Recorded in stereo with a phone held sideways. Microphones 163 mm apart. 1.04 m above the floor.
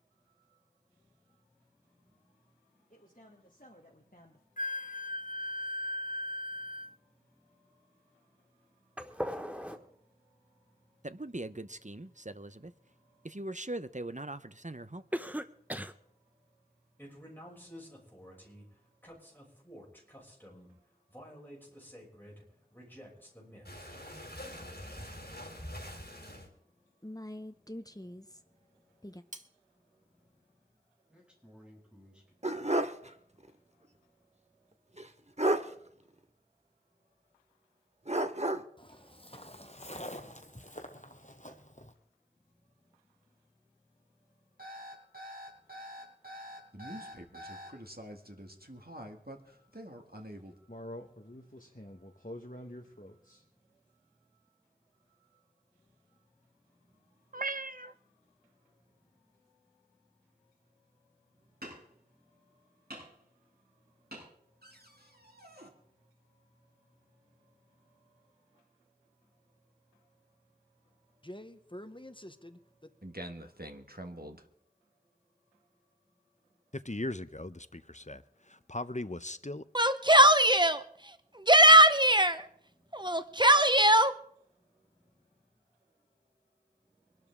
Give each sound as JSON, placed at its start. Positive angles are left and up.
{"t": 2.9, "sound": "a man speaking", "side_deg": 55, "distance_m": 3.0}
{"t": 4.6, "sound": "a flute", "side_deg": 55, "distance_m": 0.5}
{"t": 9.0, "sound": "a gunshot", "side_deg": -10, "distance_m": 1.3}
{"t": 11.0, "sound": "a man speaking", "side_deg": -50, "distance_m": 0.6}
{"t": 15.1, "sound": "a cough", "side_deg": -10, "distance_m": 0.6}
{"t": 17.0, "sound": "a man speaking", "side_deg": 15, "distance_m": 6.0}
{"t": 23.6, "sound": "breathing", "side_deg": 85, "distance_m": 3.5}
{"t": 27.0, "sound": "a woman speaking", "side_deg": 25, "distance_m": 0.6}
{"t": 29.3, "sound": "cutlery clinking", "side_deg": -50, "distance_m": 1.1}
{"t": 31.1, "sound": "a man speaking", "side_deg": -5, "distance_m": 7.5}
{"t": 32.4, "sound": "a dog barking", "side_deg": -45, "distance_m": 0.8}
{"t": 38.8, "sound": "footsteps", "side_deg": 30, "distance_m": 1.8}
{"t": 44.6, "sound": "an alarm clock", "side_deg": -70, "distance_m": 4.0}
{"t": 46.7, "sound": "a man speaking", "side_deg": -70, "distance_m": 2.0}
{"t": 50.7, "sound": "a man speaking", "side_deg": 55, "distance_m": 1.2}
{"t": 57.3, "sound": "a cat meowing", "side_deg": -60, "distance_m": 0.7}
{"t": 61.6, "sound": "hammering", "side_deg": -75, "distance_m": 8.0}
{"t": 64.6, "sound": "a cupboard door", "side_deg": -75, "distance_m": 2.0}
{"t": 71.2, "sound": "a man speaking", "side_deg": 30, "distance_m": 0.8}
{"t": 73.0, "sound": "a man speaking", "side_deg": -70, "distance_m": 1.4}
{"t": 76.7, "sound": "a man speaking", "side_deg": 45, "distance_m": 0.6}
{"t": 79.8, "sound": "a shout", "side_deg": -30, "distance_m": 0.7}